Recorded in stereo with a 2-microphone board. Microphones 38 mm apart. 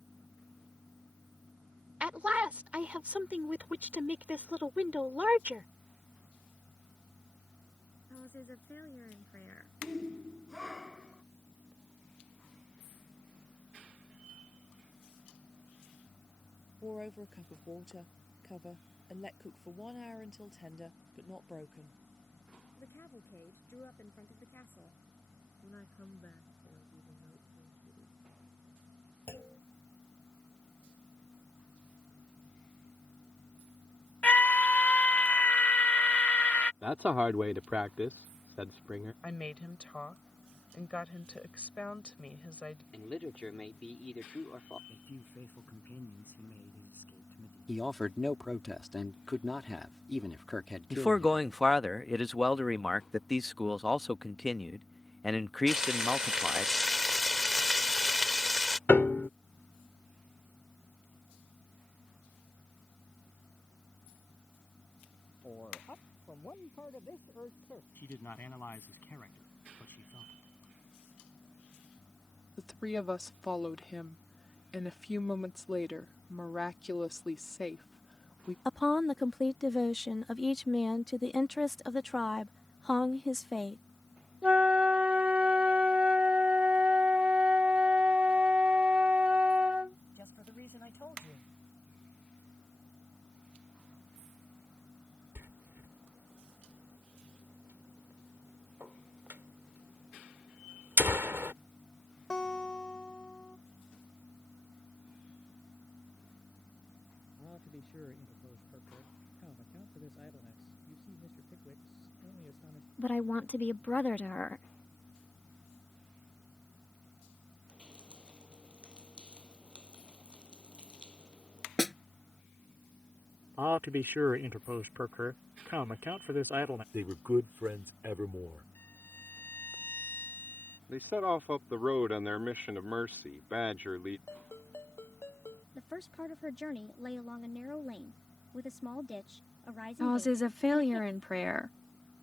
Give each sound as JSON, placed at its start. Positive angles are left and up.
{"t": 2.0, "sound": "a man speaking", "side_deg": -40}
{"t": 8.1, "sound": "a woman speaking", "side_deg": 65}
{"t": 9.8, "sound": "a shout", "side_deg": -10}
{"t": 16.8, "sound": "a woman speaking", "side_deg": -5}
{"t": 22.8, "sound": "a woman speaking", "side_deg": 70}
{"t": 25.6, "sound": "a woman speaking", "side_deg": 50}
{"t": 29.3, "sound": "a clunk", "side_deg": 75}
{"t": 34.2, "sound": "a scream", "side_deg": 40}
{"t": 36.8, "sound": "a man speaking", "side_deg": -40}
{"t": 39.2, "sound": "a woman speaking", "side_deg": 25}
{"t": 42.9, "sound": "a man speaking", "side_deg": 35}
{"t": 44.9, "sound": "a man speaking", "side_deg": 60}
{"t": 47.7, "sound": "a man speaking", "side_deg": 10}
{"t": 50.9, "sound": "a man speaking", "side_deg": -5}
{"t": 55.7, "sound": "frying", "side_deg": -15}
{"t": 58.9, "sound": "a piano", "side_deg": 50}
{"t": 65.4, "sound": "a man speaking", "side_deg": 60}
{"t": 68.0, "sound": "a man speaking", "side_deg": 55}
{"t": 72.6, "sound": "a woman speaking", "side_deg": 5}
{"t": 78.7, "sound": "a woman speaking", "side_deg": -10}
{"t": 84.4, "sound": "a flute", "side_deg": -30}
{"t": 90.2, "sound": "a man speaking", "side_deg": 80}
{"t": 95.3, "sound": "a door slam", "side_deg": -75}
{"t": 102.3, "sound": "a guitar", "side_deg": 20}
{"t": 107.4, "sound": "a man speaking", "side_deg": 10}
{"t": 113.0, "sound": "a woman speaking", "side_deg": 35}
{"t": 117.7, "sound": "dripping", "side_deg": -25}
{"t": 121.8, "sound": "a snare drum", "side_deg": 5}
{"t": 123.6, "sound": "a man speaking", "side_deg": -65}
{"t": 126.9, "sound": "a man speaking", "side_deg": -60}
{"t": 128.8, "sound": "a violin", "side_deg": 70}
{"t": 130.9, "sound": "a man speaking", "side_deg": -40}
{"t": 134.3, "sound": "a ringtone", "side_deg": 80}
{"t": 135.8, "sound": "a woman speaking", "side_deg": -10}
{"t": 140.0, "sound": "a woman speaking", "side_deg": 0}